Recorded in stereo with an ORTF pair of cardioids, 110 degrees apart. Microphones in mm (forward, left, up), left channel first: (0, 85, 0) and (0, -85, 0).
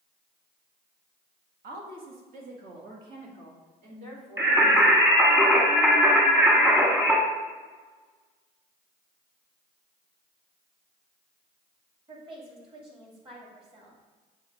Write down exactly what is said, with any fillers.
All this is physical or chemical, and therefore her face was twitching in spite of herself.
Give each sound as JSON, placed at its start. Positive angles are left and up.
{"t": 1.6, "sound": "a woman speaking", "azimuth_deg": -65, "distance_m": 1.5}
{"t": 4.4, "sound": "singing", "azimuth_deg": -10, "distance_m": 1.4}
{"t": 12.1, "sound": "a woman speaking", "azimuth_deg": -30, "distance_m": 2.5}